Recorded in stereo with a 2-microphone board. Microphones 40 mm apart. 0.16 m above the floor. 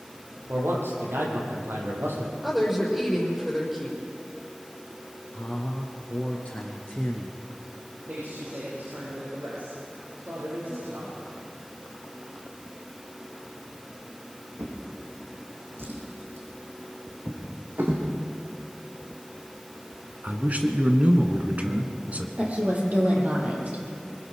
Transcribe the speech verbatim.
For once, the guide not going to find her husband. Others are eating for their keep. Ah, poor tiny Tim. Patience they turn with the rest. Father is not. I wish that your Numa would return. But he wasn't ill-advised.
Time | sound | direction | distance
0.5 | a man speaking | 75° right (ahead or behind) | 5.5 m
2.4 | a woman speaking | 5° right (ahead or behind) | 5.5 m
5.3 | a man speaking | 35° left (ahead or behind) | 2 m
8.1 | a man speaking | 65° right (ahead or behind) | 6.5 m
14.6 | a drawer | 60° right (ahead or behind) | 4 m
20.2 | a man speaking | 40° right (ahead or behind) | 2 m
22.4 | a woman speaking | 40° right (ahead or behind) | 6 m